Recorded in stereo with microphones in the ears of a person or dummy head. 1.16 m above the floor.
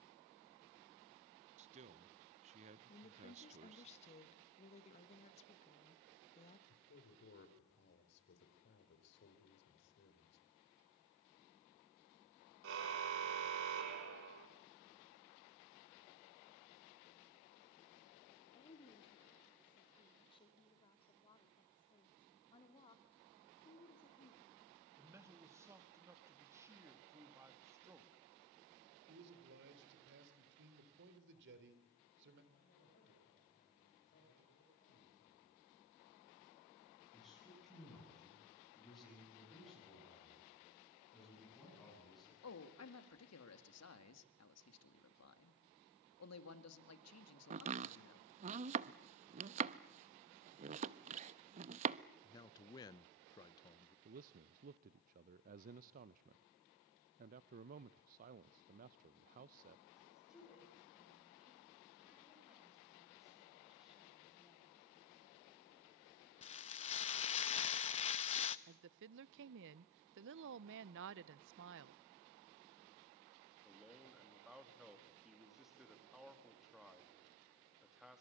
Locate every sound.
1.6 s a man speaking: 40° right (ahead or behind), 0.9 m
2.9 s a woman speaking: 35° left (ahead or behind), 1.8 m
6.7 s a man speaking: 60° left (ahead or behind), 4 m
12.6 s a car horn: 70° right (ahead or behind), 2.5 m
18.5 s a woman speaking: 25° left (ahead or behind), 2.5 m
25.0 s a man speaking: 15° right (ahead or behind), 1.7 m
29.1 s a man speaking: 65° right (ahead or behind), 3.5 m
32.5 s a man speaking: 45° left (ahead or behind), 7 m
37.1 s a man speaking: centre (ahead or behind), 10 m
42.4 s a man speaking: 80° left, 2.5 m
47.5 s chopping: 40° right (ahead or behind), 0.8 m
52.2 s a man speaking: 20° left (ahead or behind), 0.7 m
54.0 s a man speaking: 50° right (ahead or behind), 0.5 m
60.0 s a woman speaking: 5° right (ahead or behind), 8 m
66.4 s frying: 30° left (ahead or behind), 0.6 m
68.7 s a woman speaking: 70° right (ahead or behind), 0.5 m
73.7 s a man speaking: centre (ahead or behind), 3 m